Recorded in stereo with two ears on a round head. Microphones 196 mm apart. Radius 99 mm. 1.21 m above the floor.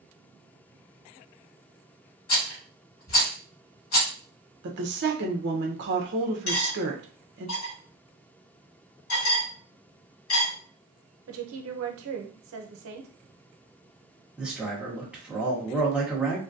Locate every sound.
2.3 s a rattle: 65° left (ahead or behind), 2 m
4.6 s a woman speaking: 55° right (ahead or behind), 0.9 m
6.5 s cutlery clinking: 65° left (ahead or behind), 2 m
11.3 s a woman speaking: 70° right (ahead or behind), 0.8 m
14.4 s a man speaking: 5° right (ahead or behind), 1.4 m